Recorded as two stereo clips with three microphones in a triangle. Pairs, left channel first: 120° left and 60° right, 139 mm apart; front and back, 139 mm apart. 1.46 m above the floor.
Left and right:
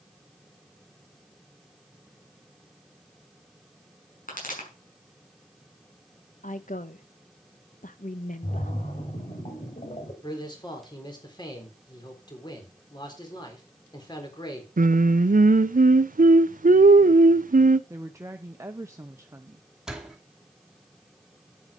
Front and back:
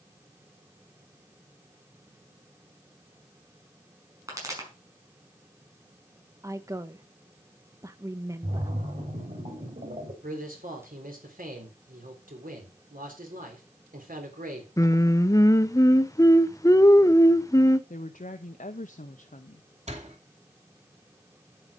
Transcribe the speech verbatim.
I go, but remember. Through this fault, he missed the fame he hoped to win, lost his life, and found a grave. They were dragging ever so much from me.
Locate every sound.
4.3 s a pop: 115° left, 5.5 m
6.4 s a woman speaking: 115° left, 1.0 m
8.4 s a splash: 155° left, 3 m
10.2 s a man speaking: straight behind, 4 m
14.8 s singing: 65° right, 0.6 m
17.9 s a woman speaking: 5° left, 0.8 m
19.9 s a door slam: 145° right, 2.5 m